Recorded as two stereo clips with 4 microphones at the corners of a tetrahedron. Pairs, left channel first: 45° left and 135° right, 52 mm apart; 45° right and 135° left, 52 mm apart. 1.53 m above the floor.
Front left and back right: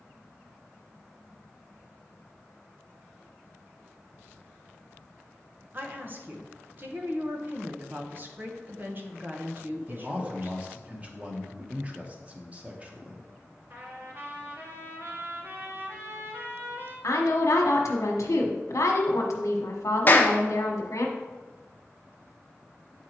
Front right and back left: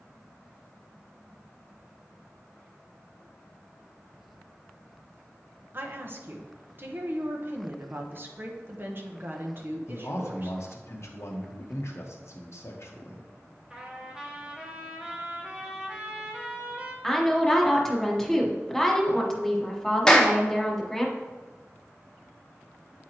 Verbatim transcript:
I ask you to hear your opinion about the scrape the bench have got into He often wants to pinch one who interests him sexually. I knowed I'd ought to run too, but I didn't want to leave my father laying there on the ground.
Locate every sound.
5.7 s a woman speaking: 175° left, 0.9 m
9.9 s a man speaking: 75° right, 1.1 m
13.7 s a trumpet: 160° right, 1.2 m
17.0 s a woman speaking: 40° left, 1.1 m
20.1 s a clap: 30° left, 0.8 m